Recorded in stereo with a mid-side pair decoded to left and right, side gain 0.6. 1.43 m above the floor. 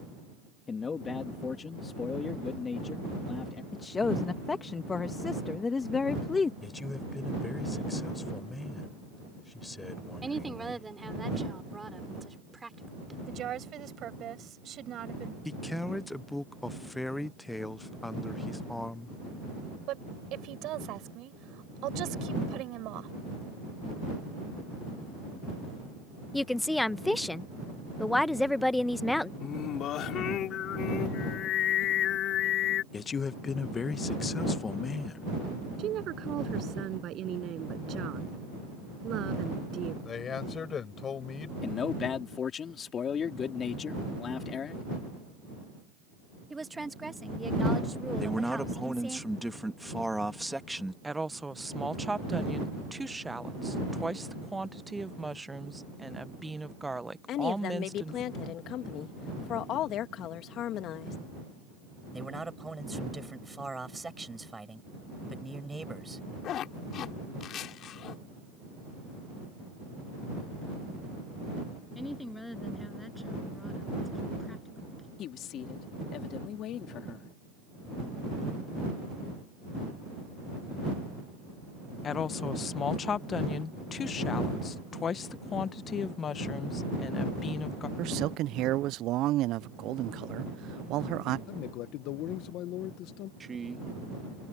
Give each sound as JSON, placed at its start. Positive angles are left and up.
{"t": 0.7, "sound": "a man speaking", "azimuth_deg": 30}
{"t": 3.7, "sound": "a woman speaking", "azimuth_deg": 25}
{"t": 6.6, "sound": "a man speaking", "azimuth_deg": 15}
{"t": 10.2, "sound": "a woman speaking", "azimuth_deg": -15}
{"t": 13.3, "sound": "a woman speaking", "azimuth_deg": -50}
{"t": 15.4, "sound": "a man speaking", "azimuth_deg": 10}
{"t": 19.9, "sound": "a woman speaking", "azimuth_deg": -65}
{"t": 26.3, "sound": "a woman speaking", "azimuth_deg": 10}
{"t": 29.4, "sound": "singing", "azimuth_deg": 60}
{"t": 32.9, "sound": "a man speaking", "azimuth_deg": 30}
{"t": 35.8, "sound": "a woman speaking", "azimuth_deg": -55}
{"t": 40.0, "sound": "a man speaking", "azimuth_deg": 40}
{"t": 41.6, "sound": "a man speaking", "azimuth_deg": 40}
{"t": 46.5, "sound": "a woman speaking", "azimuth_deg": -15}
{"t": 48.2, "sound": "a man speaking", "azimuth_deg": -5}
{"t": 51.0, "sound": "a woman speaking", "azimuth_deg": -10}
{"t": 57.3, "sound": "a woman speaking", "azimuth_deg": 60}
{"t": 62.1, "sound": "a man speaking", "azimuth_deg": -15}
{"t": 66.4, "sound": "a zipper", "azimuth_deg": 55}
{"t": 72.0, "sound": "a woman speaking", "azimuth_deg": 10}
{"t": 75.2, "sound": "a woman speaking", "azimuth_deg": 60}
{"t": 82.0, "sound": "a woman speaking", "azimuth_deg": 40}
{"t": 88.0, "sound": "a man speaking", "azimuth_deg": -65}
{"t": 91.5, "sound": "a man speaking", "azimuth_deg": 70}
{"t": 93.4, "sound": "a man speaking", "azimuth_deg": -25}